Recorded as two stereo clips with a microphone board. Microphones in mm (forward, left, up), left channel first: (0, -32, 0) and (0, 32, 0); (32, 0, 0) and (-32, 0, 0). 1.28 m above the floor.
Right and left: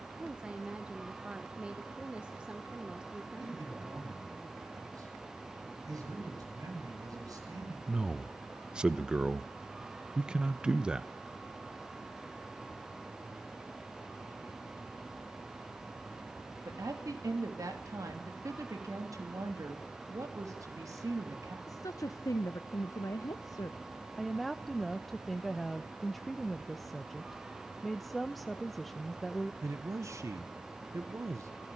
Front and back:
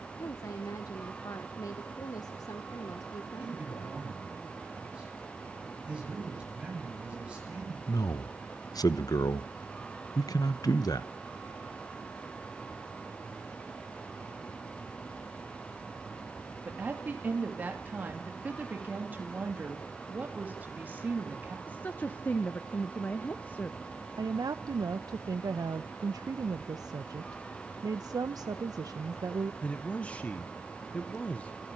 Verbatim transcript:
Yes, I imagine the park made of tourists something most return to. No, said the girl, you cannot do that. But at the end of that time, the fiddler began to wonder what was to be seen in the castle. Such a thing never came into my head, sir. I am apt enough to think I have, in treating of this subject, made some suppositions that will... And it was she. It was.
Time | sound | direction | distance
0.2 | a woman speaking | 15° left | 1.1 m
3.4 | a man speaking | 105° left | 8 m
7.9 | a man speaking | 15° left | 0.8 m
16.6 | a woman speaking | 115° left | 3 m
21.7 | a woman speaking | 65° right | 0.8 m
24.2 | a woman speaking | straight behind | 0.6 m
29.6 | a man speaking | 65° left | 1.0 m